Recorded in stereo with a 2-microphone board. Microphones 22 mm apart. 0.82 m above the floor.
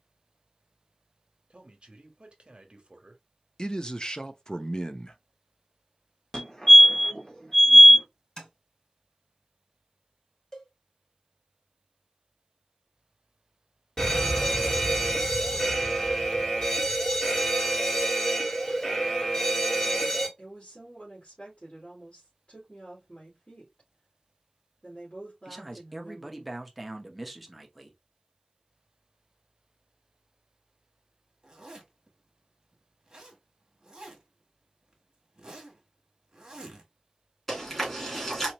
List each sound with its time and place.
1.5 s a man speaking: 55° right (ahead or behind), 1.4 m
3.6 s a man speaking: 40° left (ahead or behind), 0.6 m
6.3 s a fire alarm: 35° left (ahead or behind), 1.6 m
8.4 s tapping: 25° left (ahead or behind), 3 m
10.5 s a cowbell: 25° left (ahead or behind), 1.1 m
14.0 s a fire alarm: 30° left (ahead or behind), 1.8 m
20.4 s a woman speaking: 60° left (ahead or behind), 2.5 m
25.4 s a man speaking: 5° left (ahead or behind), 0.9 m
31.4 s a zipper: 30° right (ahead or behind), 1.5 m
37.5 s chewing: 10° left (ahead or behind), 2.5 m